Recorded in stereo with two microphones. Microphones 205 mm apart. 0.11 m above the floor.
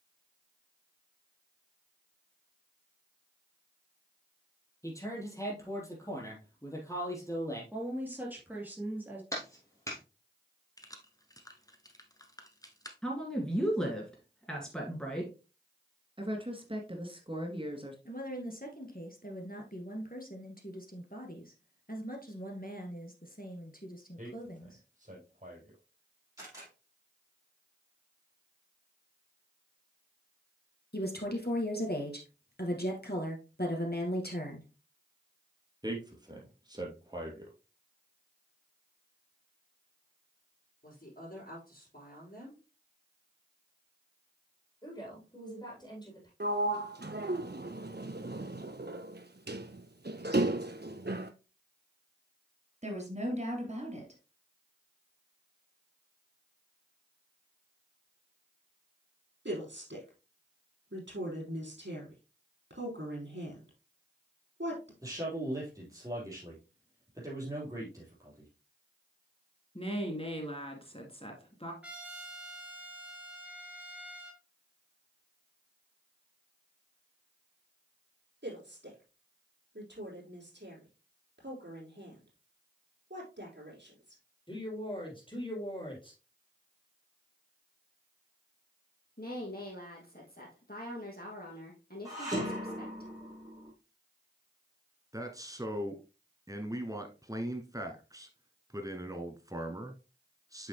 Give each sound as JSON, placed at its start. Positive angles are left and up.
{"t": 4.8, "sound": "a man speaking", "side_deg": 15, "distance_m": 3.5}
{"t": 7.7, "sound": "a woman speaking", "side_deg": -10, "distance_m": 2.5}
{"t": 9.3, "sound": "a clap", "side_deg": 15, "distance_m": 3.0}
{"t": 10.8, "sound": "keys jangling", "side_deg": 20, "distance_m": 1.0}
{"t": 13.0, "sound": "a woman speaking", "side_deg": 5, "distance_m": 1.8}
{"t": 16.2, "sound": "a woman speaking", "side_deg": -30, "distance_m": 1.9}
{"t": 18.1, "sound": "a woman speaking", "side_deg": 50, "distance_m": 2.0}
{"t": 24.2, "sound": "a man speaking", "side_deg": -45, "distance_m": 5.0}
{"t": 26.4, "sound": "a camera shutter", "side_deg": -20, "distance_m": 5.5}
{"t": 30.9, "sound": "a woman speaking", "side_deg": 55, "distance_m": 2.5}
{"t": 35.8, "sound": "a man speaking", "side_deg": -20, "distance_m": 3.0}
{"t": 40.8, "sound": "a woman speaking", "side_deg": 55, "distance_m": 4.5}
{"t": 44.8, "sound": "a woman speaking", "side_deg": 20, "distance_m": 4.0}
{"t": 46.4, "sound": "a sliding door", "side_deg": -60, "distance_m": 0.6}
{"t": 52.8, "sound": "a woman speaking", "side_deg": -35, "distance_m": 2.5}
{"t": 59.5, "sound": "a woman speaking", "side_deg": -70, "distance_m": 4.5}
{"t": 65.0, "sound": "a man speaking", "side_deg": -15, "distance_m": 4.0}
{"t": 69.8, "sound": "a woman speaking", "side_deg": 30, "distance_m": 1.9}
{"t": 71.8, "sound": "a trumpet", "side_deg": -5, "distance_m": 1.6}
{"t": 78.4, "sound": "a woman speaking", "side_deg": -65, "distance_m": 4.5}
{"t": 84.5, "sound": "a man speaking", "side_deg": 25, "distance_m": 4.0}
{"t": 89.2, "sound": "a woman speaking", "side_deg": 55, "distance_m": 4.0}
{"t": 92.0, "sound": "dishes clattering", "side_deg": -20, "distance_m": 4.0}
{"t": 95.1, "sound": "a man speaking", "side_deg": -20, "distance_m": 1.1}